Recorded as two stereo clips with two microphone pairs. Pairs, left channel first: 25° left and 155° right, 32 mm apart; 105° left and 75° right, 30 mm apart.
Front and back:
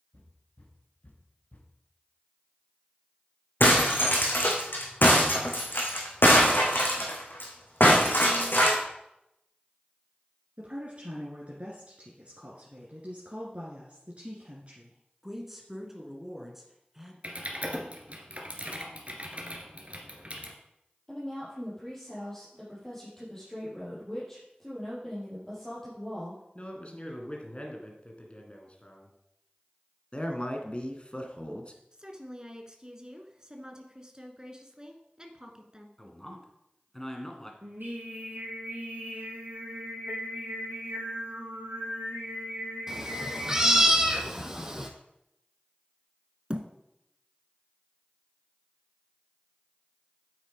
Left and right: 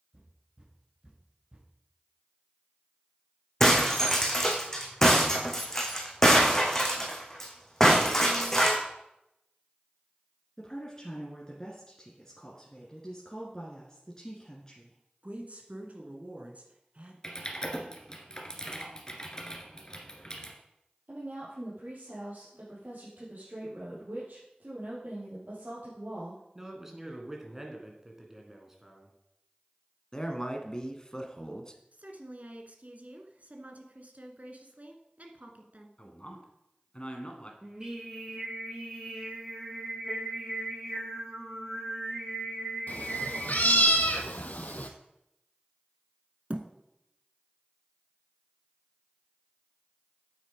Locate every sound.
0.1 s footsteps: 15° right, 4 m
3.6 s breaking glass: 25° left, 3.5 m
10.6 s a woman speaking: 165° left, 1.9 m
15.2 s a woman speaking: 75° right, 2 m
17.2 s typing on a keyboard: 165° left, 1.9 m
21.1 s a woman speaking: 50° right, 4.5 m
26.6 s a man speaking: 5° right, 1.8 m
30.1 s a man speaking: 50° left, 1.4 m
31.9 s a woman speaking: 95° right, 1.6 m
36.0 s a man speaking: 95° left, 2.0 m
37.6 s singing: 145° right, 3.5 m
42.9 s a cat meowing: 130° left, 1.3 m
46.5 s a thud: 110° right, 1.0 m